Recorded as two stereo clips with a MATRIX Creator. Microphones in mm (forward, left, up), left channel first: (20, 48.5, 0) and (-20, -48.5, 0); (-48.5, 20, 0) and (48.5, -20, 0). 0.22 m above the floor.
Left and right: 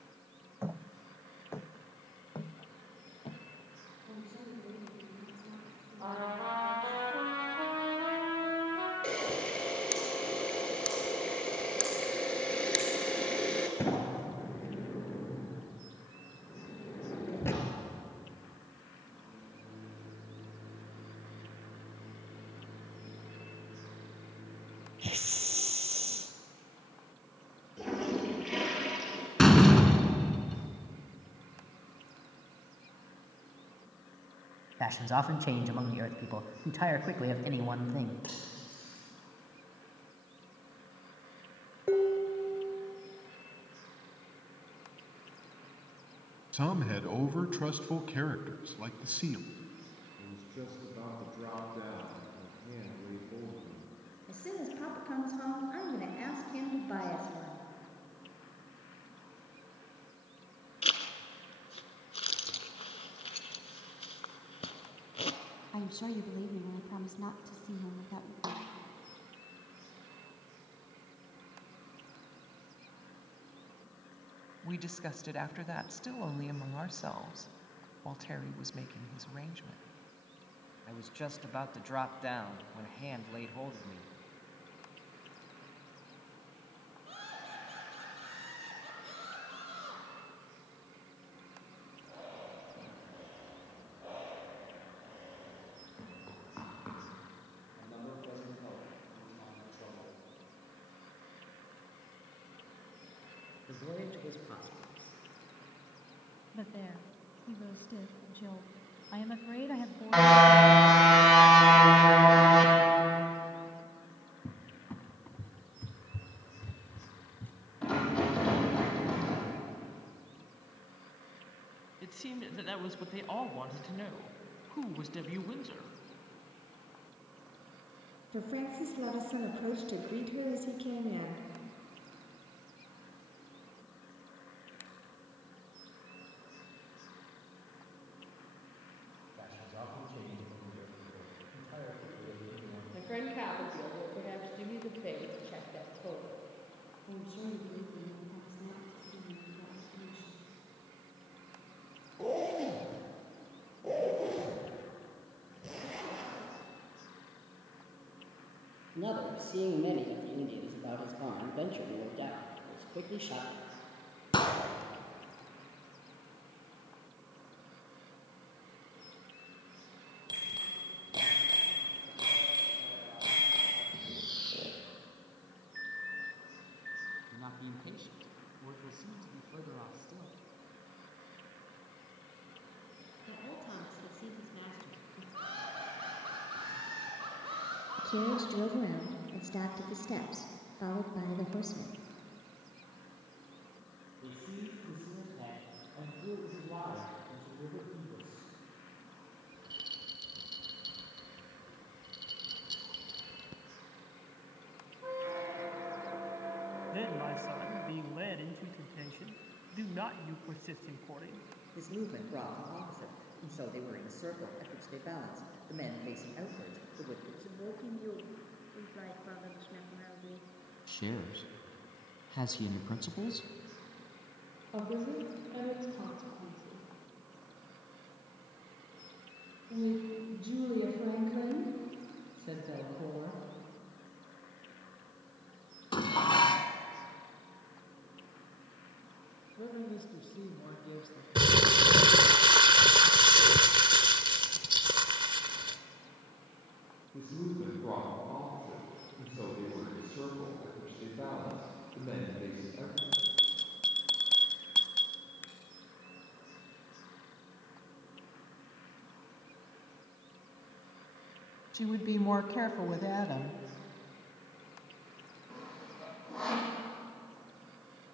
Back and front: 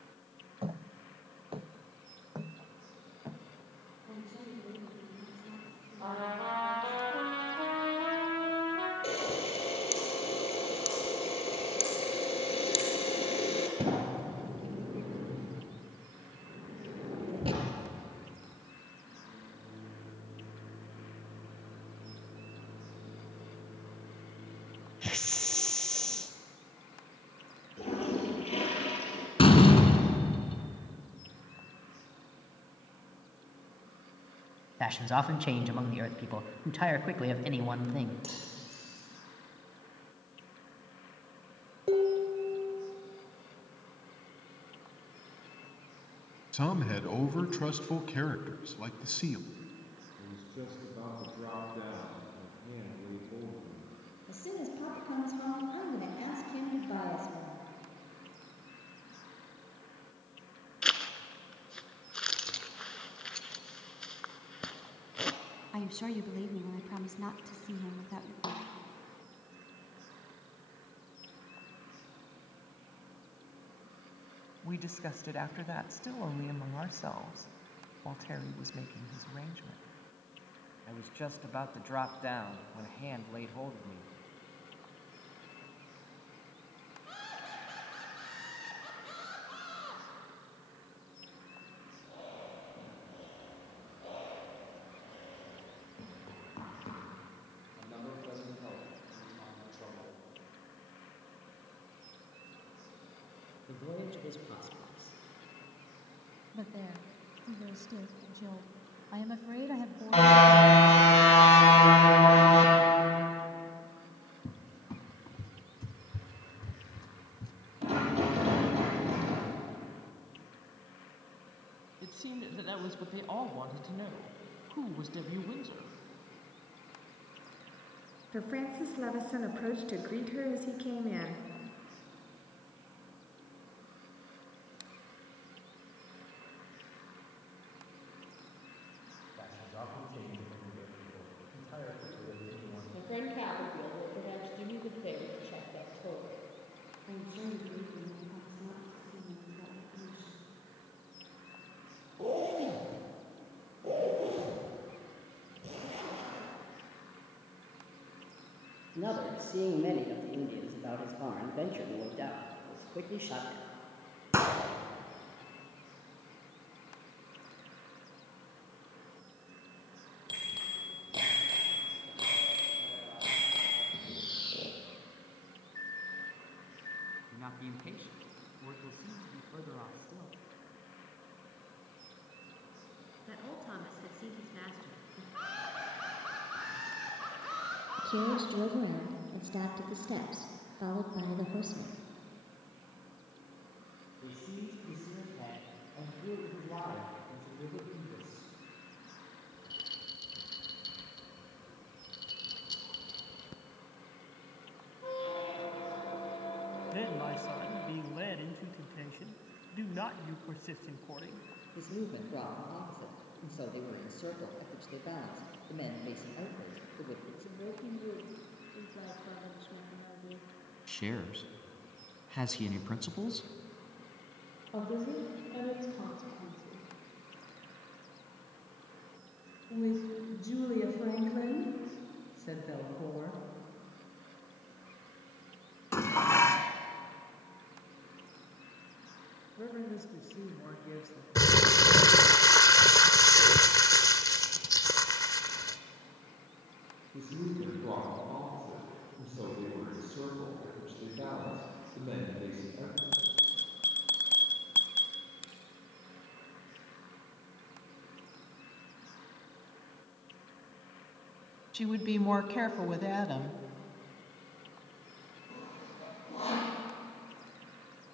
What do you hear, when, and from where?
0.6 s footsteps: 45° right, 0.6 m; by 3.5 s 45° left, 1.4 m
4.1 s a woman speaking: 90° right, 8.5 m
6.0 s a trumpet: 65° right, 4 m
9.0 s a camera shutter: 145° left, 3 m
13.8 s a sliding door: 5° left, 4 m
19.1 s a microwave: 45° right, 7 m
25.0 s a hiss: 120° right, 1.3 m
27.8 s a toilet flushing: 160° left, 4 m
29.4 s a door slam: 155° left, 2 m
34.8 s a man speaking: 95° right, 1.4 m
38.2 s cutlery clinking: 5° right, 7.5 m
41.9 s dishes clattering: 45° right, 2.5 m
46.5 s a man speaking: 150° right, 1.0 m
50.2 s a man speaking: 65° right, 4 m
54.3 s a woman speaking: 145° left, 5 m
60.8 s a zipper: 75° left, 1.0 m
65.7 s a woman speaking: 75° left, 1.3 m
68.4 s a snare drum: 160° right, 3 m
74.6 s a woman speaking: 145° left, 1.0 m
80.9 s a man speaking: 145° left, 1.0 m
87.0 s laughter: 115° right, 6.5 m
92.0 s breathing: 175° left, 6 m
96.0 s knocking: 150° left, 8 m
97.8 s a man speaking: 65° left, 9.5 m
103.7 s a man speaking: 140° left, 3 m
106.5 s a woman speaking: 5° left, 1.2 m
110.1 s a car horn: 160° left, 4.5 m
114.5 s a cupboard door: 130° left, 1.4 m
117.8 s a rattle: 15° right, 9 m
122.0 s a woman speaking: 20° right, 1.6 m
128.3 s a woman speaking: 100° right, 3 m
134.8 s a finger snap: 5° left, 1.0 m
139.4 s a man speaking: 135° right, 8.5 m
142.9 s a woman speaking: 145° left, 5 m
147.1 s a woman speaking: 50° left, 5 m
152.2 s a zipper: 30° right, 4 m
158.9 s a man speaking: 90° right, 4 m
164.3 s a gunshot: 40° left, 2 m
170.3 s a bicycle bell: 65° right, 5.5 m
173.9 s a squeak: 160° right, 4 m
175.8 s a microwave: 150° left, 1.3 m
177.3 s a man speaking: 95° right, 2.5 m
183.3 s a woman speaking: 60° left, 3 m
185.3 s laughter: 105° right, 2.5 m
188.0 s a woman speaking: 20° left, 3 m
194.2 s a man speaking: 145° right, 5 m
199.5 s a rattle: 155° right, 1.2 m
205.0 s a squeak: 175° right, 1.4 m
206.9 s a man speaking: 160° right, 1.2 m
211.8 s a woman speaking: 170° right, 4 m
217.3 s a woman speaking: 145° left, 3 m
220.9 s a man speaking: 75° left, 1.4 m
224.7 s a woman speaking: 155° right, 6 m
229.7 s a woman speaking: 145° right, 4.5 m
235.9 s dishes clattering: 95° left, 1.3 m
239.6 s a man speaking: 100° left, 3 m
241.3 s crumpling: 150° right, 0.8 m
247.1 s a woman speaking: 5° right, 7.5 m
253.0 s a bell: 135° left, 0.9 m
255.4 s a finger snap: 140° left, 2.0 m
261.7 s a woman speaking: 70° left, 1.5 m
265.5 s sawing: 150° left, 5.5 m